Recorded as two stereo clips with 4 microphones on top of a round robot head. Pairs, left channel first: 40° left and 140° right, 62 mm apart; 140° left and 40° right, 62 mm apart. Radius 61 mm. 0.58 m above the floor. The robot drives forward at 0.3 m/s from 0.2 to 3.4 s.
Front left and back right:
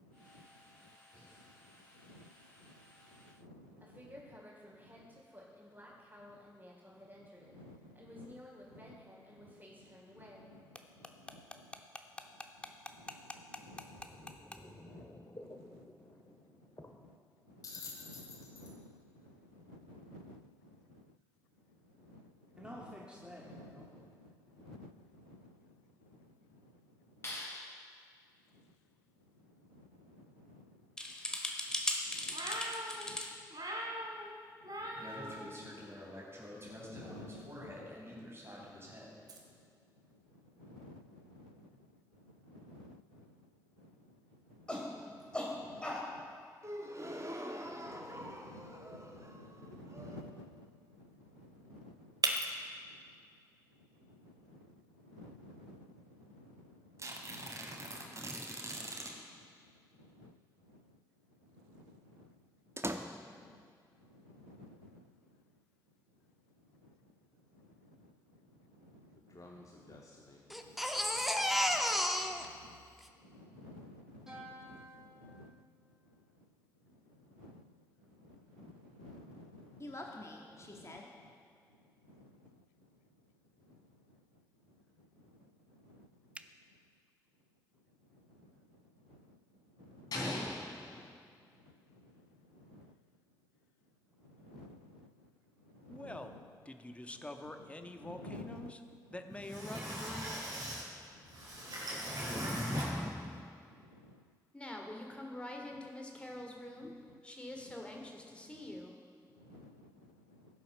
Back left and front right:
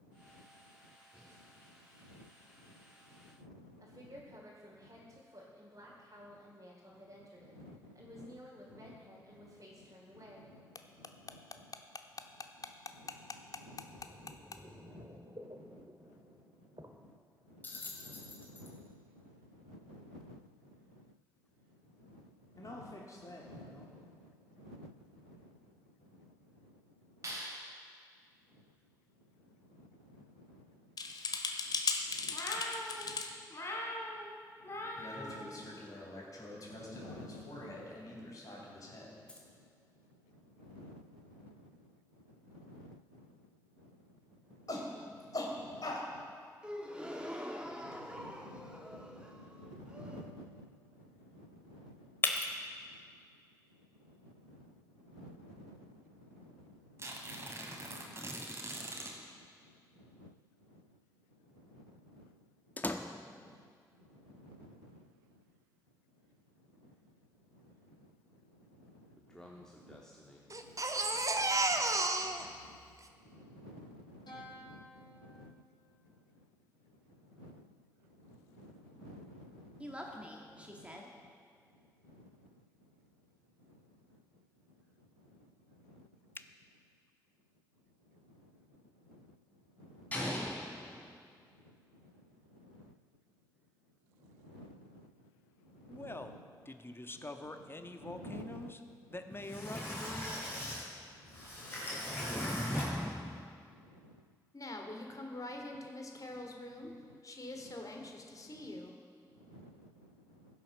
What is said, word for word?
A figure covered from head to foot in black cowl and mantle had entered it, and was kneeling with bent head and with face turned away. And I'll fix that, you know. Another three circular electrodes rested on his forehead and either side of his head. Drums of Destiny. He loved me, she said. Well, did you discover any volcanoes that may erupt? Now, will you come right into Miss Carroll's room? She is so anxious to see you.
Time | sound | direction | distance
1.1 | breathing | 30° left | 7 m
3.8 | a woman speaking | 80° right | 2 m
10.8 | cutlery clinking | 115° left | 0.8 m
13.7 | a splash | 10° right | 1.1 m
17.6 | a bell | 80° left | 1.7 m
22.6 | a man speaking | 150° left | 1.5 m
27.2 | a clap | 5° right | 3 m
31.0 | typing on a keyboard | 120° left | 1.1 m
32.3 | a cat meowing | 170° right | 1.7 m
35.0 | a man speaking | 170° left | 3.5 m
39.3 | keys jangling | 150° right | 1.7 m
44.7 | a shout | 120° left | 3 m
46.6 | a gasp | 115° right | 1.4 m
52.2 | breaking glass | 165° right | 1.0 m
57.0 | tearing paper | 95° right | 1.6 m
62.8 | a door slam | 170° right | 0.9 m
69.2 | a man speaking | 60° left | 1.1 m
70.5 | a baby crying | 50° right | 1.0 m
74.3 | a guitar | 145° left | 5 m
79.8 | a woman speaking | 25° left | 1.4 m
86.3 | a finger snap | 165° left | 0.6 m
90.1 | an explosion | 70° left | 2.5 m
95.9 | a man speaking | 105° left | 0.9 m
99.3 | a sliding door | 165° right | 4.5 m
104.5 | a woman speaking | 115° left | 1.7 m